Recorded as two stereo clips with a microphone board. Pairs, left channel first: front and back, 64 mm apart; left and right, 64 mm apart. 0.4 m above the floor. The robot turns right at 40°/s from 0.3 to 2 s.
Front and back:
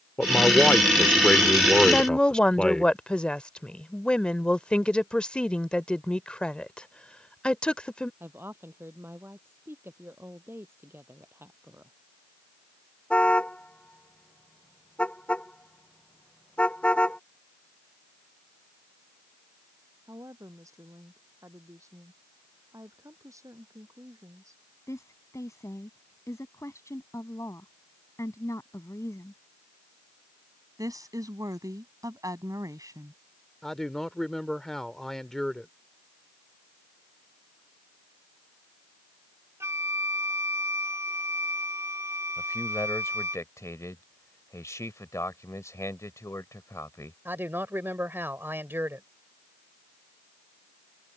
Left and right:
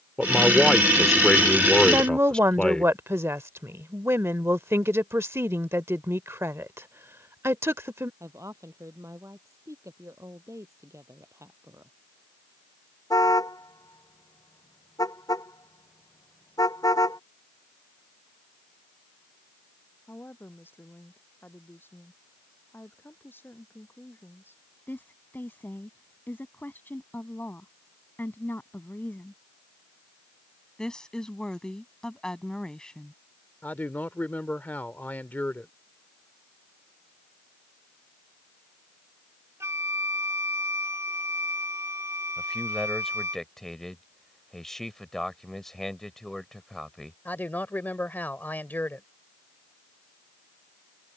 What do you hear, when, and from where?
0.2 s a man speaking: 20° right; by 2.9 s 50° left
1.9 s a woman speaking: 75° right; by 8.1 s 70° right
8.2 s a woman speaking: 130° right
13.1 s a car horn: 70° left
20.1 s a woman speaking: 145° left
24.9 s a woman speaking: 30° left
30.8 s a woman speaking: 165° left
33.6 s a man speaking: 75° left
39.6 s a flute: 135° right
42.4 s a man speaking: 5° left
47.2 s a man speaking: 140° left